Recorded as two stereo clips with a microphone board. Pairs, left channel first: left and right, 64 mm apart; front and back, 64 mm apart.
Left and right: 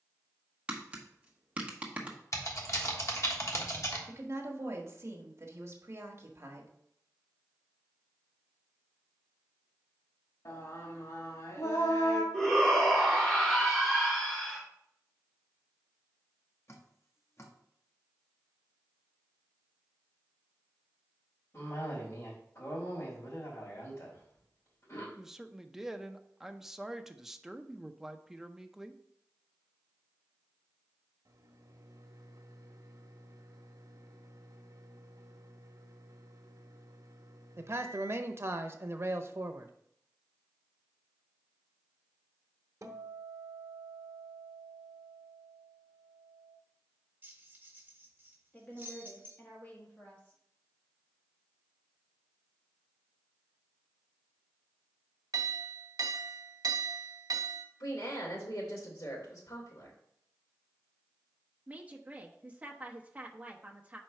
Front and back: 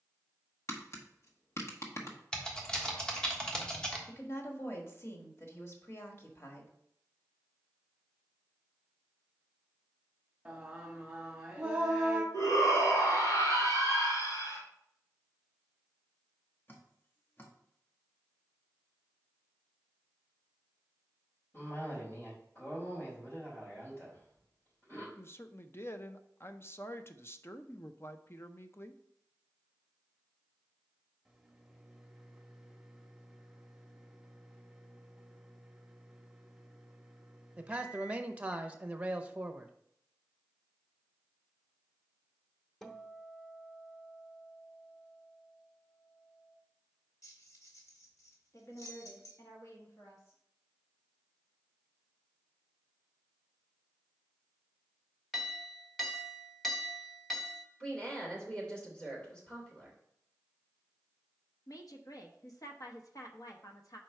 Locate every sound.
0.7 s tapping: 25° right, 1.2 m
2.3 s typing on a keyboard: 75° left, 1.3 m
4.1 s a woman speaking: 45° right, 1.3 m
10.4 s singing: 110° left, 1.7 m
12.3 s a shout: 10° left, 2.5 m
16.7 s dripping: 50° left, 1.1 m
21.5 s a cough: 45° left, 4 m
25.2 s a man speaking: 10° right, 0.5 m
31.2 s a microwave: 95° right, 0.9 m
37.6 s a man speaking: 115° right, 0.7 m
42.8 s a guitar: 80° right, 0.8 m
47.2 s keys jangling: 25° right, 1.7 m
48.5 s a woman speaking: 35° left, 1.8 m
55.3 s a clink: 85° right, 1.1 m
57.8 s a woman speaking: 75° left, 2.5 m
61.7 s a woman speaking: 20° right, 0.9 m